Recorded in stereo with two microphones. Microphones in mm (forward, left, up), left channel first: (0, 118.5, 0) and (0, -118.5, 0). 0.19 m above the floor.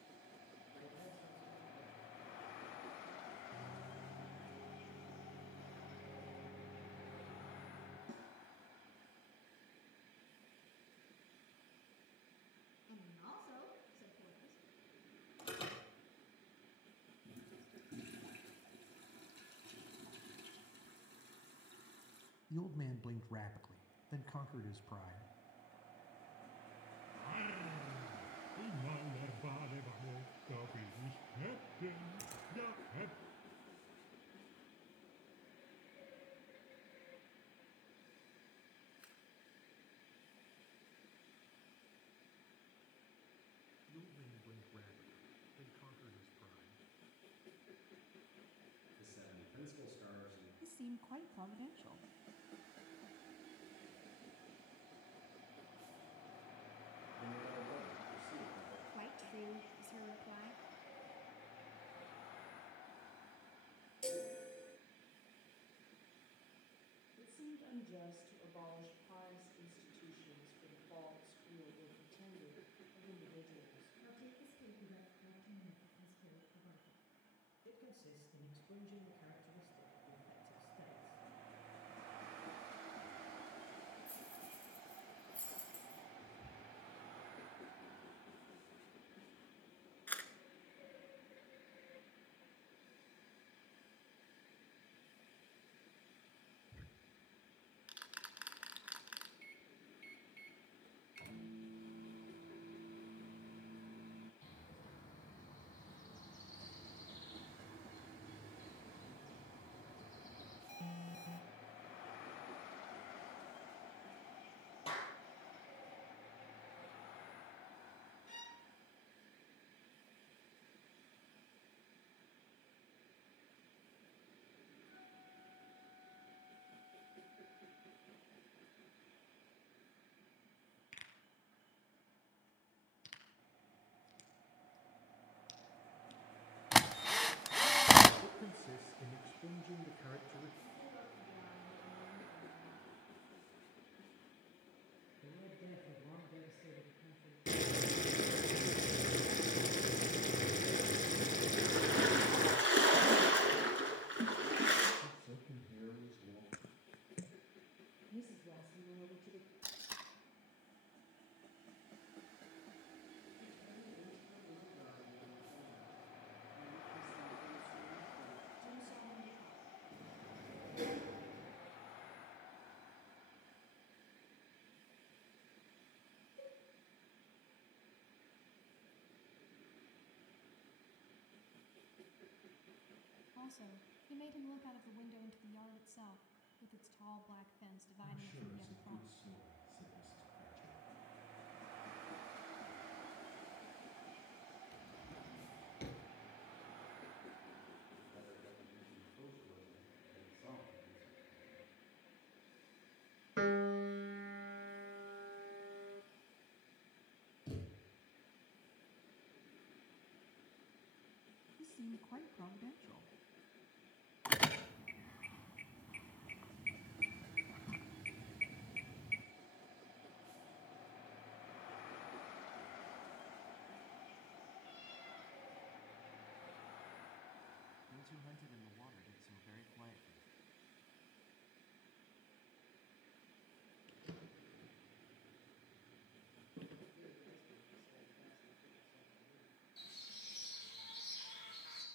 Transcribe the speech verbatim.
And you can also support us. The old man blinked rapidly, then conquered his pride. The old man blinked rapidly, then conquered his pride. The seven principal stars. This seemed quite providential. Quite true, is her reply. It seemed unjust to abolish pious institutions for the false, real, or pretended of individuals. I'll take the statement that writing and spirit of writing. It consists in expunging the characteristic of effective states. Consists in expunging the characteristics. The Red Death had long devastated the country. Second Harry's walk. Missus Weston went over to the. Also, he made him look out of the window into the yard itself, with its tall black fence dividing it from the other crops. This seemed quite providential. Those who hunted in the water did so very quietly.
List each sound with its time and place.
0.7 s a man speaking: 60° left (ahead or behind), 9 m
3.5 s a microwave: 60° right (ahead or behind), 3.5 m
8.1 s a snare drum: 50° right (ahead or behind), 3.5 m
12.9 s a woman speaking: 55° left (ahead or behind), 2.5 m
15.4 s an alarm: 20° left (ahead or behind), 5 m
17.2 s a toilet flushing: 50° right (ahead or behind), 2 m
22.5 s a man speaking: 20° left (ahead or behind), 1.0 m
27.2 s singing: 35° right (ahead or behind), 0.8 m
32.2 s a finger snap: 45° right (ahead or behind), 3 m
39.0 s a camera shutter: 5° right (ahead or behind), 2.5 m
43.9 s a man speaking: 5° left (ahead or behind), 2.0 m
49.0 s a man speaking: 65° right (ahead or behind), 8.5 m
50.6 s a woman speaking: 25° right (ahead or behind), 1.0 m
57.2 s a man speaking: 50° right (ahead or behind), 7.5 m
58.9 s a woman speaking: 30° right (ahead or behind), 2.0 m
64.0 s a chime: 5° left (ahead or behind), 1.0 m
67.2 s a woman speaking: 20° left (ahead or behind), 8.5 m
74.0 s a woman speaking: 65° left (ahead or behind), 3.5 m
77.7 s a man speaking: 80° left, 6.5 m
84.1 s keys jangling: 5° left (ahead or behind), 4 m
86.2 s whispering: 20° right (ahead or behind), 2 m
90.1 s a camera shutter: 5° left (ahead or behind), 1.0 m
96.7 s ticking: 5° right (ahead or behind), 0.9 m
99.4 s a microwave: 45° right (ahead or behind), 1.3 m
104.4 s a bird: 35° left (ahead or behind), 4 m
110.7 s an alarm: 30° left (ahead or behind), 1.8 m
114.9 s a clap: 25° left (ahead or behind), 4.5 m
118.3 s a violin: 30° left (ahead or behind), 1.1 m
124.9 s a flute: 15° right (ahead or behind), 2.5 m
130.9 s a pop: 30° left (ahead or behind), 1.7 m
136.7 s a drill: centre (ahead or behind), 0.5 m
138.2 s a man speaking: 10° left (ahead or behind), 2 m
140.6 s a woman speaking: 45° left (ahead or behind), 9.5 m
145.2 s a man speaking: 30° left (ahead or behind), 3.5 m
147.5 s boiling: 35° left (ahead or behind), 1.1 m
151.6 s a splash: 55° right (ahead or behind), 3 m
155.0 s a man speaking: 35° right (ahead or behind), 4.5 m
156.5 s a thud: 45° left (ahead or behind), 0.9 m
158.1 s a woman speaking: centre (ahead or behind), 3.5 m
159.6 s tape being pulled: 10° right (ahead or behind), 2 m
163.4 s a woman speaking: 75° right (ahead or behind), 8 m
168.6 s a woman speaking: 70° right (ahead or behind), 7 m
169.9 s a sliding door: 35° right (ahead or behind), 1.0 m
176.4 s a cowbell: 75° left (ahead or behind), 4.5 m
183.3 s a woman speaking: 30° left (ahead or behind), 1.4 m
188.0 s a man speaking: 60° left (ahead or behind), 6 m
194.7 s a drawer: 45° left (ahead or behind), 1.4 m
198.0 s a man speaking: 10° right (ahead or behind), 9.5 m
203.4 s a piano: 55° right (ahead or behind), 0.9 m
207.5 s a thud: 20° left (ahead or behind), 8 m
211.6 s a woman speaking: 15° left (ahead or behind), 1.1 m
214.2 s an alarm: 5° left (ahead or behind), 0.9 m
224.6 s a cat meowing: 65° left (ahead or behind), 9.5 m
227.9 s a man speaking: 5° left (ahead or behind), 1.0 m
233.9 s a drawer: 75° right (ahead or behind), 2 m
236.9 s a man speaking: 55° right (ahead or behind), 8 m
239.8 s a bird: 45° left (ahead or behind), 3.5 m